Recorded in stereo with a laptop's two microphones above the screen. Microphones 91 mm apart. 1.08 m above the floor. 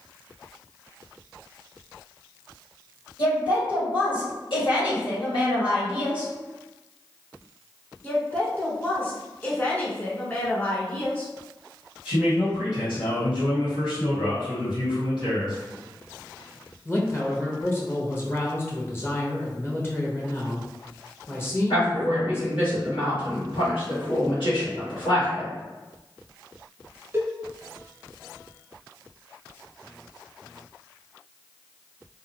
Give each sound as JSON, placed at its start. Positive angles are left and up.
{"t": 3.2, "sound": "a woman speaking", "side_deg": 70, "distance_m": 1.8}
{"t": 8.0, "sound": "a woman speaking", "side_deg": 25, "distance_m": 1.4}
{"t": 12.1, "sound": "a man speaking", "side_deg": 70, "distance_m": 1.9}
{"t": 16.9, "sound": "a man speaking", "side_deg": 30, "distance_m": 0.9}
{"t": 21.7, "sound": "a woman speaking", "side_deg": 75, "distance_m": 1.5}
{"t": 27.1, "sound": "a cowbell", "side_deg": -30, "distance_m": 0.5}